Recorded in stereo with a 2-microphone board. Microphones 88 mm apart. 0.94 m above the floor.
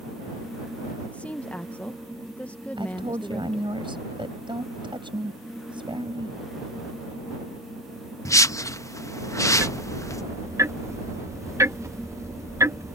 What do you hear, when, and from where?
1.0 s a woman speaking: 15° left (ahead or behind)
2.8 s a woman speaking: 70° right (ahead or behind)
8.2 s a whoosh: 35° left (ahead or behind)
9.6 s ticking: 35° right (ahead or behind)